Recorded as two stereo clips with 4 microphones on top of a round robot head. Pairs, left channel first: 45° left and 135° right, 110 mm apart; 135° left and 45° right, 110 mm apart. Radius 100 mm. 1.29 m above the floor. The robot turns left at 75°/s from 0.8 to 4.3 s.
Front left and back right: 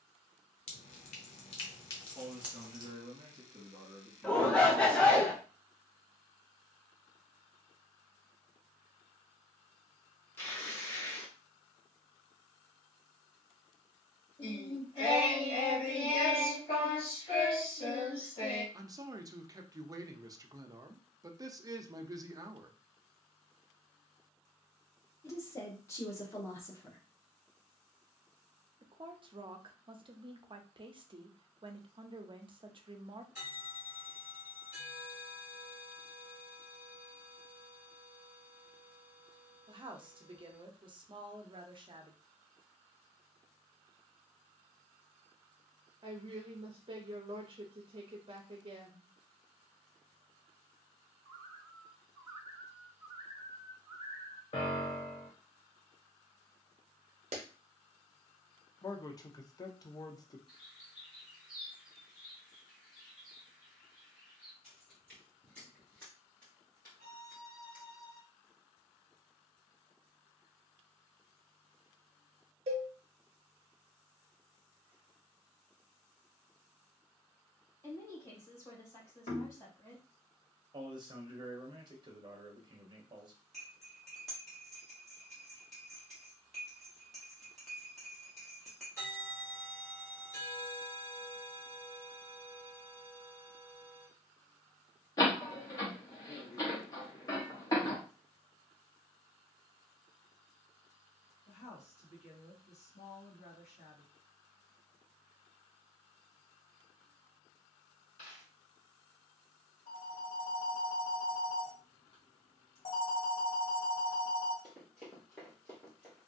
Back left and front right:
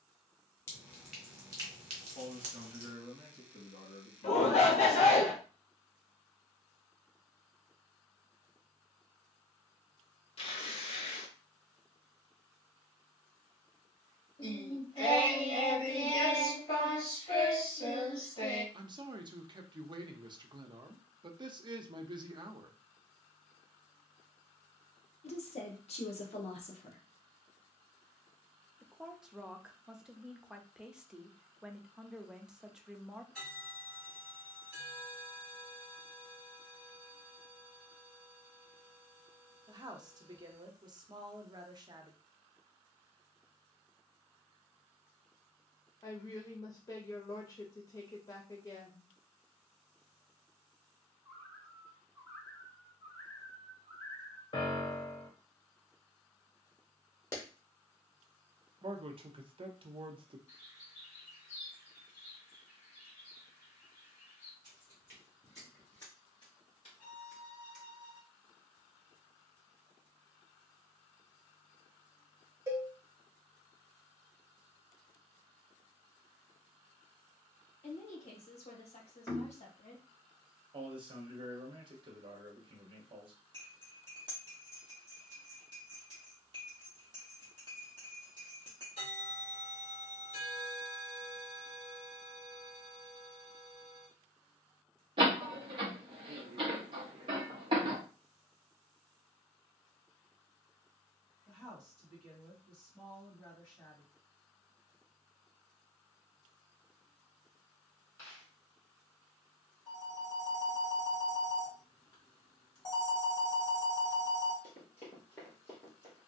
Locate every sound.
0.7 s dripping: 65° left, 0.5 m; by 2.9 s 90° right, 0.5 m
2.1 s a man speaking: 70° right, 1.6 m; by 5.2 s 125° left, 1.6 m
4.2 s a shout: 130° left, 0.8 m; by 5.3 s 125° left, 0.8 m
10.4 s tearing paper: 115° left, 1.0 m
14.4 s singing: 85° left, 1.5 m
18.7 s a man speaking: 85° right, 0.5 m
25.2 s a woman speaking: 110° left, 0.7 m
28.8 s a woman speaking: 125° right, 0.6 m
33.4 s a bell: 50° left, 1.4 m
39.7 s a woman speaking: 95° right, 0.6 m
46.0 s a woman speaking: 170° right, 0.6 m
51.2 s a bird: 65° left, 2.0 m
54.5 s a piano: 90° left, 0.6 m
57.3 s a clap: 165° right, 0.5 m
58.8 s a man speaking: 10° right, 0.6 m
60.5 s a bird: 140° left, 0.9 m
64.6 s footsteps: 30° right, 1.3 m; by 67.8 s 130° left, 1.8 m
67.0 s a violin: 140° right, 0.7 m
72.7 s a cowbell: 110° right, 0.8 m
77.8 s a woman speaking: 115° left, 1.4 m
79.3 s knocking: 70° left, 1.7 m
80.7 s a man speaking: 90° right, 0.6 m
83.5 s cutlery clinking: 40° right, 0.6 m
89.0 s a bell: 110° left, 1.1 m
95.2 s a door slam: 10° right, 0.5 m
101.5 s a woman speaking: 55° left, 1.6 m
108.2 s a dropped coin: 70° left, 1.5 m
109.9 s a phone ringing: 85° left, 1.0 m
114.6 s running footsteps: 130° left, 1.7 m; by 116.2 s 30° right, 1.5 m